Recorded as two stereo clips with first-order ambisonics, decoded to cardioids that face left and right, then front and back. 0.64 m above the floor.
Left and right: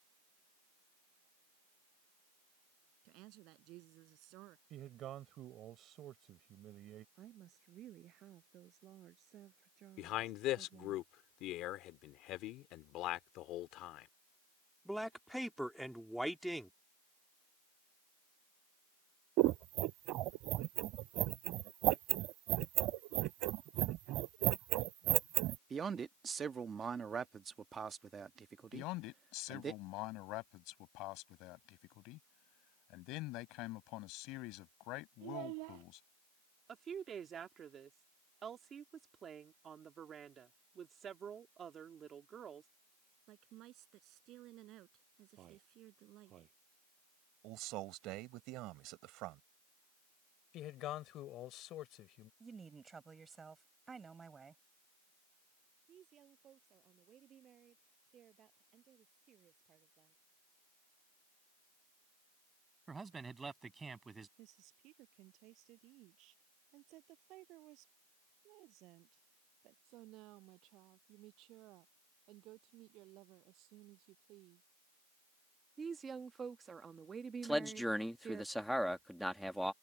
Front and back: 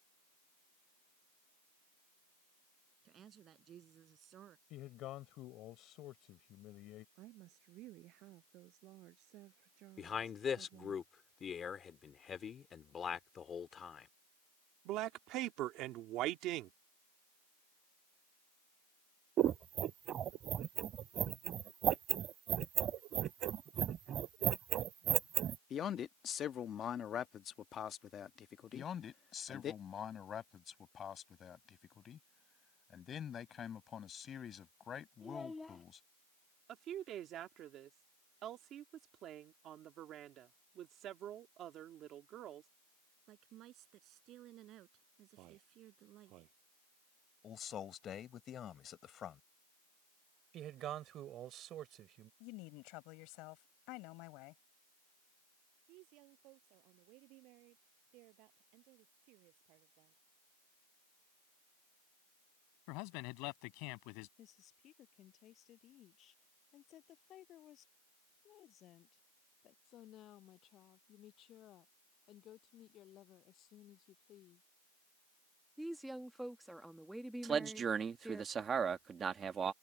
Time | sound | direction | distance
3.0 | a woman speaking | 120° right | ?
4.7 | a man speaking | 40° right | ?
7.2 | a woman speaking | 140° right | ?
10.0 | a man speaking | 65° left | ?
14.8 | a man speaking | straight behind | ?
19.4 | scissors | 125° right | ?
25.7 | a man speaking | 35° right | ?
28.7 | a man speaking | 65° left | ?
35.2 | a child speaking | 80° right | ?
36.7 | a woman speaking | 145° right | ?
43.3 | a woman speaking | 135° right | ?
45.4 | a man speaking | 140° right | ?
47.4 | a man speaking | 60° right | ?
50.5 | a man speaking | 130° left | ?
52.4 | a woman speaking | 15° right | ?
55.9 | a woman speaking | 150° right | ?
62.9 | a man speaking | 15° right | ?
64.4 | a woman speaking | 55° right | ?
69.8 | a woman speaking | 50° right | ?
75.8 | a woman speaking | 100° right | ?
77.4 | a man speaking | straight behind | ?